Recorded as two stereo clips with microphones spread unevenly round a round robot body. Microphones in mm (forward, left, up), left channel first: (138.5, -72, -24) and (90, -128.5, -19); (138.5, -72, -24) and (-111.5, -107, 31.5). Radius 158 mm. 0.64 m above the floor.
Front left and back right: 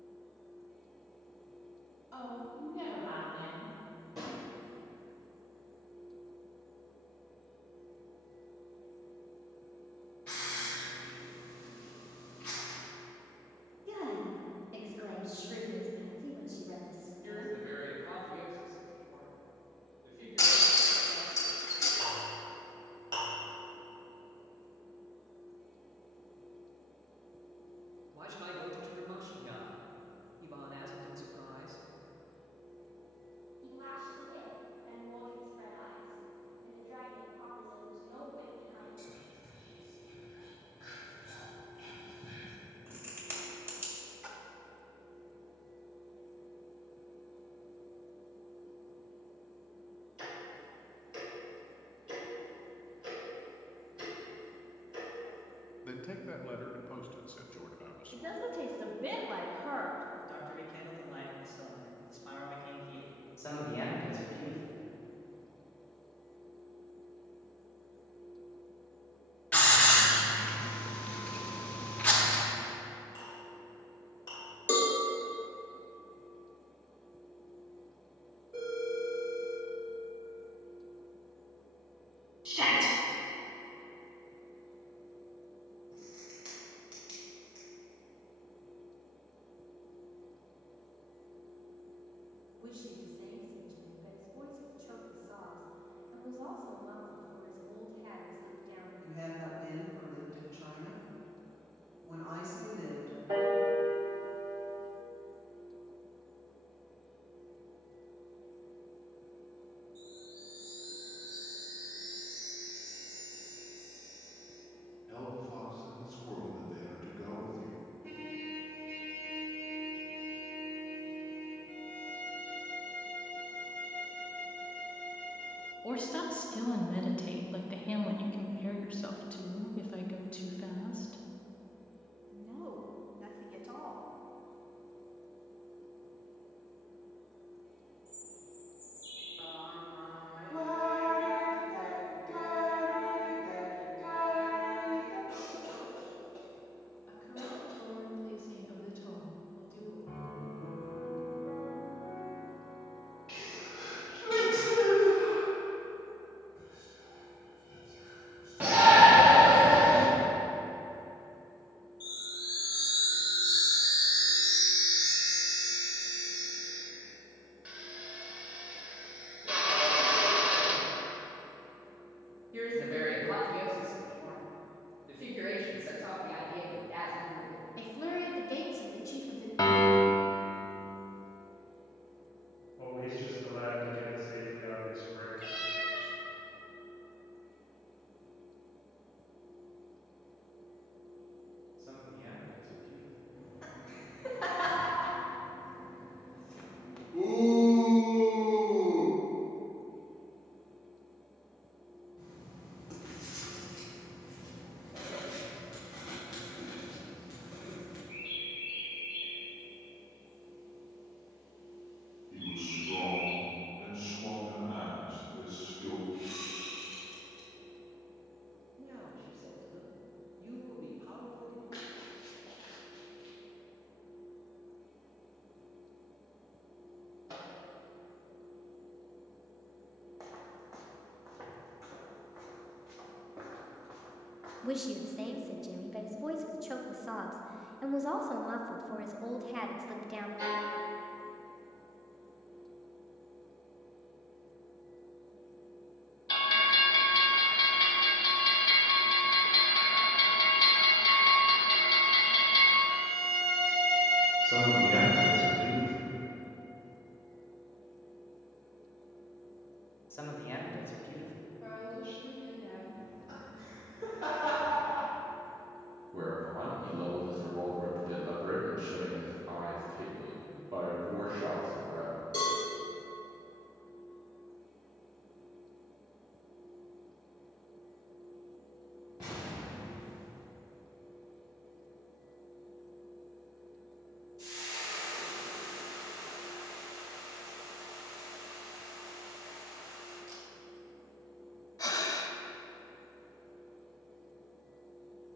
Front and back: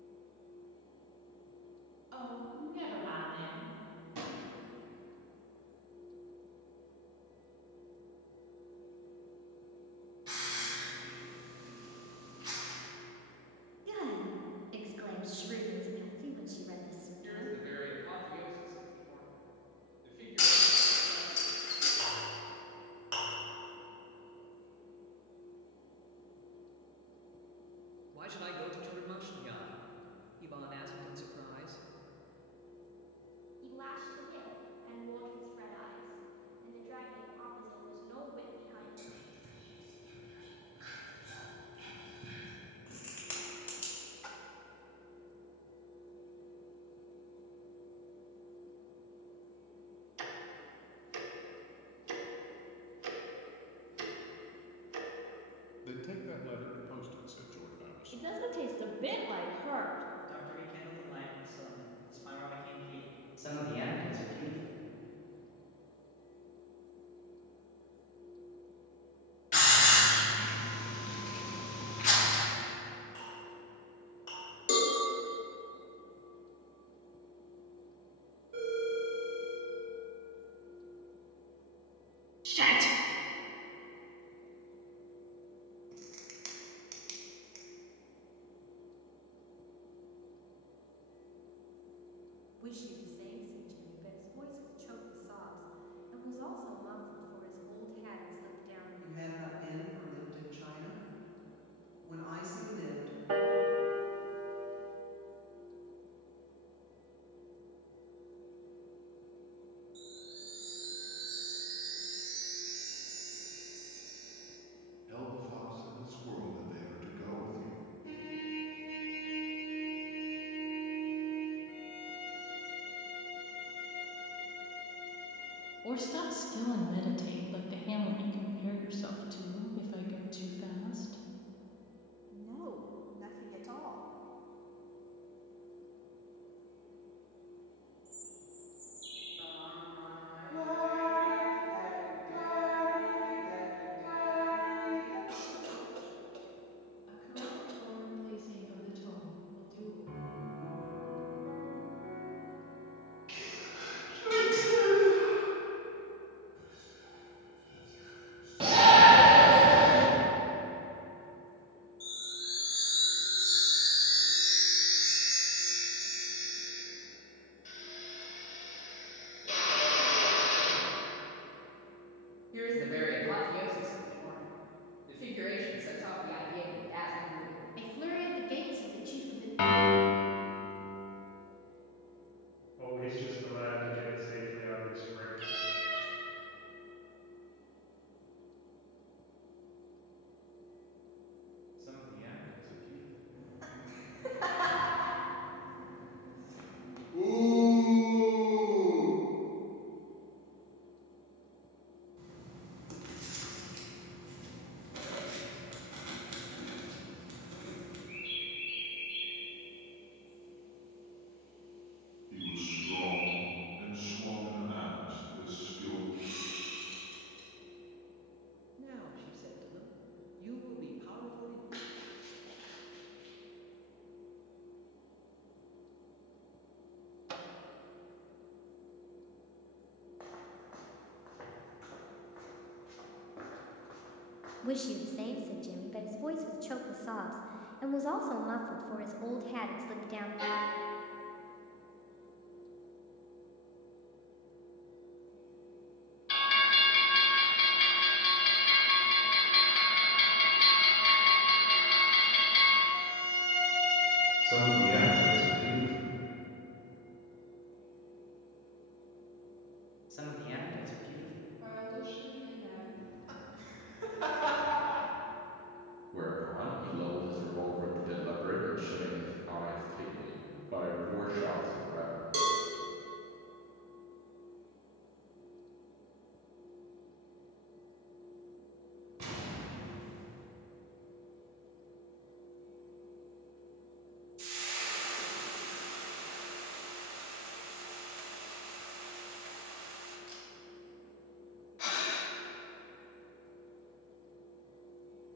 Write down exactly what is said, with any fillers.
Oh, never mind then. Good! Exclaimed shrewd-faced Pansy when she read this Here is again. the very conscientious Seymour. The figure headed by Professor Why should I go to tutor Marchignat? Yvonne asked in surprise. He lashed the whip and rolled his red eyes, and the dragon opposite was no whit behind him. Then take that letter and post it, said Jordan Imus. It doesn't taste a bit like hurt. The doctor rekindled the light in the cylinder, and the spiral became heated. Some of the anecdotes are beautiful. Shit! Wish you the same, said Jimmy, but his voice was choked with sobs and was also muffled, for his old hat had slipped down. You had that pin from Lipton, China? When I say lift... Tell the fox and the squirrel that they are to go with you. Or stop still and meditate, like the Hamlet you compare yourself to, if I go too fast. No, nothing at all. A correct forward placing of the tone will do. Here is the very apotheosis, Seymour. The figuration sets off the idea in a dazzling way. A flurry at the gate, said the chief of the... Oh, he's just glad to get it safely out of his scrape. Some of the anecdotes are beautiful. Ooh! He was strong and swung an axe as skillfully. Now, she said to them, you will be powerfully great. Wish you the same, said Jimmy, but his voice was choked with sobs and was also muffled, for his old hat had slipped down. Some of the anecdotes are beautiful. Some of the anecdotes are beautiful. Childishly inadequate. Whereupon he leveled his revolver at the dead leopard and, shutting his eyes tightly, fired four shots at the rabbit.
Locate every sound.
2.1 s a woman speaking: 165° left, 1.3 m
4.2 s a drawer: 150° left, 0.7 m
10.3 s a hiss: 105° left, 1.1 m
13.9 s a woman speaking: straight behind, 0.8 m
17.2 s a woman speaking: 130° right, 1.1 m
20.4 s a rattle: 20° left, 1.3 m
22.0 s a clink: 140° right, 2 m
28.1 s a man speaking: 120° right, 0.7 m
33.6 s a woman speaking: 145° right, 0.8 m
39.0 s whispering: 170° left, 0.8 m
42.9 s a crack: 70° right, 2 m
44.2 s a splash: 60° right, 0.9 m
50.2 s ticking: 175° left, 0.6 m
55.8 s a man speaking: 5° right, 0.6 m
58.1 s a woman speaking: 115° right, 0.6 m
60.2 s a man speaking: 35° right, 1.2 m
63.4 s a man speaking: 40° left, 1.4 m
69.5 s a hiss: 10° right, 1.2 m
73.1 s a clink: 80° left, 1.6 m
74.7 s a cowbell: straight ahead, 1.1 m
78.5 s a phone ringing: 155° left, 2.0 m
82.5 s a shout: 160° left, 0.6 m
85.9 s a crack: straight behind, 0.8 m
92.6 s a woman speaking: 135° right, 1.0 m
99.0 s a woman speaking: 135° right, 1.5 m
103.3 s a piano: 150° right, 0.8 m
110.0 s a chime: 165° right, 0.6 m
115.1 s a man speaking: 135° left, 0.9 m
118.0 s a trumpet: 70° right, 2 m
121.7 s a violin: 25° right, 0.8 m
125.8 s a woman speaking: 5° left, 0.6 m
132.3 s a woman speaking: 80° right, 0.6 m
138.1 s a bird: 170° left, 1.7 m
139.4 s singing: 35° right, 1.7 m
145.3 s a cough: 170° left, 0.8 m
147.1 s a woman speaking: 10° left, 1.2 m
150.1 s a piano: 125° left, 0.7 m
153.3 s a sneeze: 135° left, 1.9 m
156.6 s whispering: 145° right, 1.5 m
158.6 s a shout: 100° right, 0.5 m
162.0 s a chime: 95° left, 1.3 m
167.7 s a drill: 55° right, 1.0 m
172.5 s a woman speaking: 85° right, 1.2 m
177.8 s a woman speaking: 35° left, 0.8 m
179.6 s a piano: 10° left, 0.9 m
182.8 s a man speaking: 75° left, 2 m
185.4 s a cat meowing: 170° left, 0.7 m
191.8 s a man speaking: 120° right, 0.9 m
193.3 s laughter: 95° left, 0.7 m
197.1 s a shout: 55° right, 1.3 m
202.2 s writing: 155° left, 0.9 m
208.1 s a bird: 140° left, 1.8 m
212.3 s a man speaking: 145° left, 1.9 m
216.1 s a whoosh: 135° left, 1.2 m
218.8 s a woman speaking: 140° right, 0.5 m
221.7 s running footsteps: 115° left, 1.3 m; by 223.3 s 145° left, 2 m
227.3 s a microwave: 175° left, 0.5 m
230.2 s footsteps: 90° right, 2 m; by 234.5 s 85° right, 4.5 m
234.6 s a woman speaking: 45° right, 0.5 m
240.4 s a violin: 90° right, 1.7 m
246.3 s a bell: 60° left, 0.8 m
252.9 s a violin: 50° right, 1.7 m
254.4 s a man speaking: 100° right, 2 m
260.1 s a man speaking: 5° right, 1.2 m
261.6 s a woman speaking: 100° left, 1.1 m
263.0 s laughter: 170° left, 1.1 m
266.1 s a man speaking: 115° right, 0.9 m
272.3 s a cowbell: 175° right, 1.4 m
279.2 s an explosion: 160° left, 1.0 m
284.4 s frying: straight behind, 0.7 m
290.3 s a camera shutter: 115° right, 1.6 m
291.8 s breathing: 5° left, 0.6 m